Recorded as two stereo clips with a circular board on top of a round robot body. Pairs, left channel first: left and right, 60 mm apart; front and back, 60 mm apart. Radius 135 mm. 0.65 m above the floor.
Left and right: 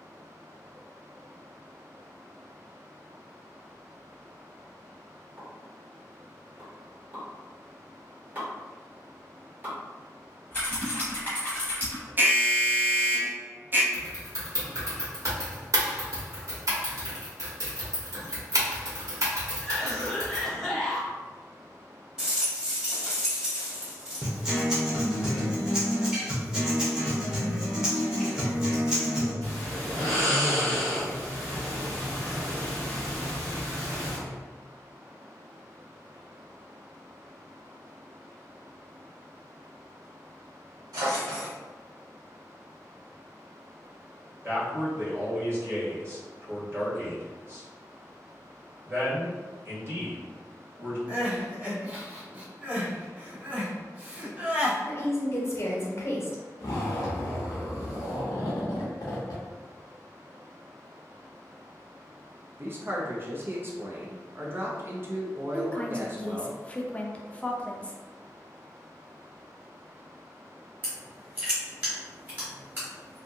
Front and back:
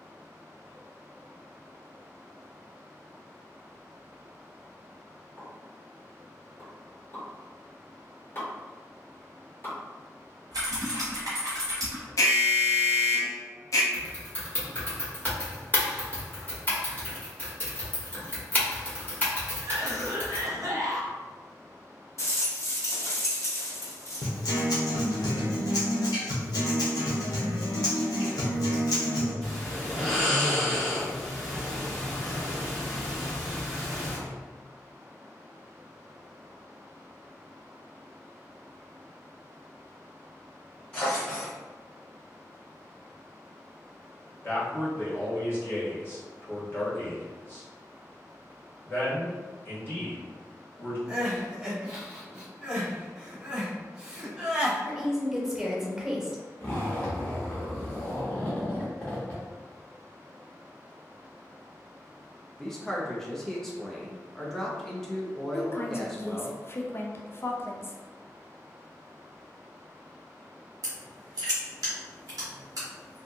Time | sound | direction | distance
5.4 | a pop | 40° right | 1.6 m
10.5 | typing on a keyboard | 150° left | 0.8 m
12.2 | an alarm | 30° right | 0.8 m
13.9 | typing on a keyboard | 60° right | 1.5 m
19.6 | a cough | 170° left | 0.9 m
22.2 | a rattle | 15° right | 1.8 m
24.2 | a guitar | 10° right | 0.6 m
29.4 | snoring | 75° right | 1.6 m
40.9 | a drawer | 75° right | 0.9 m
44.4 | a man speaking | 50° right | 1.6 m
51.1 | crying | 125° right | 1.2 m
54.9 | a woman speaking | 100° left | 1.0 m
56.6 | a zipper | 70° left | 0.6 m
62.6 | a man speaking | 80° right | 0.7 m
65.5 | a woman speaking | 30° left | 0.6 m
70.8 | crushing | 150° right | 1.1 m